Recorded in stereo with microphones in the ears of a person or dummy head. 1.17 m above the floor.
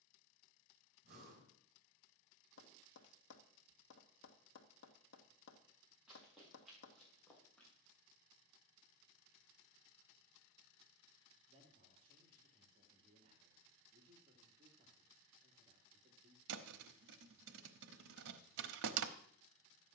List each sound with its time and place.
1.0 s breathing: 45° right (ahead or behind), 6.5 m
2.6 s tapping: 65° left (ahead or behind), 1.8 m
6.1 s running footsteps: 5° right (ahead or behind), 8.5 m; by 7.7 s 10° left (ahead or behind), 8 m
11.5 s a man speaking: 35° right (ahead or behind), 2.5 m
16.5 s a thud: 60° right (ahead or behind), 0.9 m